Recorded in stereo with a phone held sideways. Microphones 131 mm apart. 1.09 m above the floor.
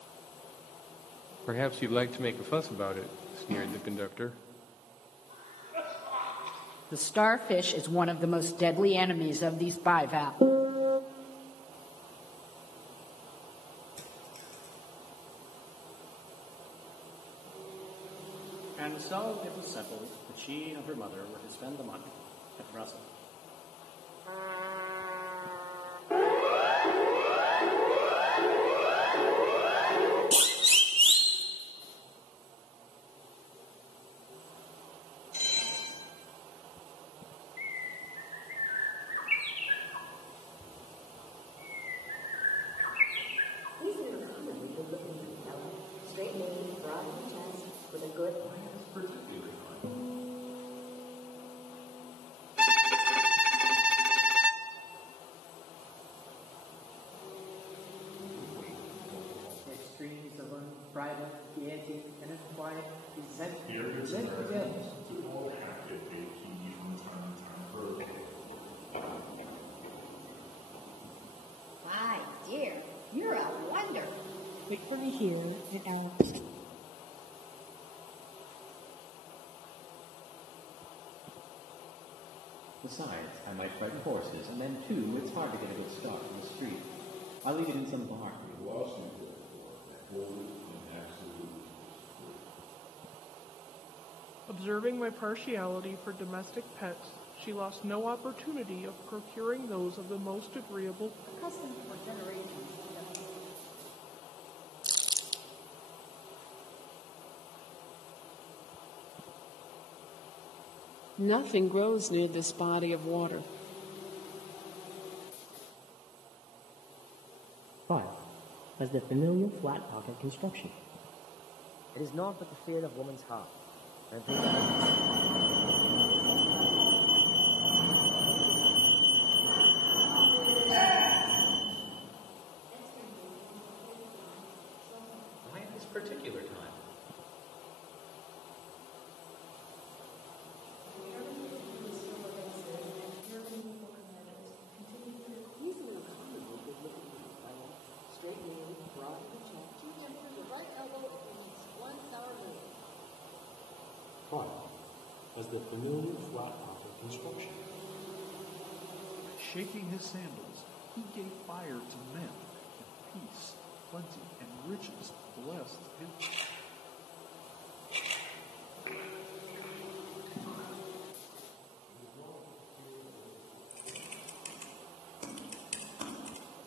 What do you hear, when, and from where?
1.5 s a man speaking: 10° left (ahead or behind), 0.7 m
3.5 s a snare drum: 80° right, 5.5 m
5.3 s a cough: 80° right, 2.0 m
6.9 s a woman speaking: 10° left (ahead or behind), 0.8 m
10.4 s a piano: 50° right (ahead or behind), 0.6 m
14.0 s a dropped coin: 75° right (ahead or behind), 4 m
18.8 s a man speaking: 15° right (ahead or behind), 1.8 m
24.2 s a trumpet: 30° right (ahead or behind), 1.1 m
26.1 s a siren: 15° left (ahead or behind), 5 m; by 30.2 s 5° left (ahead or behind), 7.5 m
30.3 s a siren: 55° right (ahead or behind), 2 m; by 31.4 s 40° right (ahead or behind), 2.5 m
35.3 s a bell: 75° left (ahead or behind), 4 m
37.6 s a bird: 80° left, 2.5 m
43.8 s a woman speaking: 20° right (ahead or behind), 5 m
48.4 s a man speaking: 25° right (ahead or behind), 10 m
49.8 s a guitar: 75° right (ahead or behind), 1.9 m
52.6 s a violin: 10° right (ahead or behind), 0.8 m
58.2 s a man speaking: 10° left (ahead or behind), 5 m
59.6 s a man speaking: 20° right (ahead or behind), 2.5 m
63.7 s a man speaking: 65° right (ahead or behind), 8 m
68.0 s footsteps: 80° left, 10 m; by 71.3 s 65° left (ahead or behind), 8.5 m
71.8 s a woman speaking: 80° right, 2 m
74.7 s a woman speaking: 55° right (ahead or behind), 1.0 m
76.2 s writing: 80° right, 0.5 m
82.8 s a man speaking: 80° right, 1.7 m
88.4 s a man speaking: 85° right, 9 m
94.5 s a woman speaking: 10° right (ahead or behind), 0.6 m
101.3 s a woman speaking: 25° left (ahead or behind), 1.9 m
103.1 s a finger snap: 30° left (ahead or behind), 1.4 m
104.8 s crumpling: 35° right (ahead or behind), 0.8 m
111.2 s a woman speaking: 60° left (ahead or behind), 0.6 m
117.9 s a man speaking: 80° right, 0.6 m
122.0 s a man speaking: 30° left (ahead or behind), 0.5 m
124.3 s a fire alarm: 20° right (ahead or behind), 2.5 m
130.6 s a shout: 50° right (ahead or behind), 3.5 m
132.7 s a woman speaking: 80° right, 4.5 m
135.4 s a man speaking: 5° left (ahead or behind), 3 m
140.9 s a woman speaking: 20° right (ahead or behind), 6 m
145.6 s a woman speaking: 35° right (ahead or behind), 2.5 m
149.8 s a woman speaking: 35° right (ahead or behind), 3 m
154.3 s a man speaking: 50° left (ahead or behind), 2.5 m
159.2 s a man speaking: 10° left (ahead or behind), 1.5 m
166.2 s a camera shutter: 55° right (ahead or behind), 2.5 m
168.9 s a gasp: 35° left (ahead or behind), 6 m
171.9 s a man speaking: 85° left, 10 m
173.7 s typing on a keyboard: 85° right, 4 m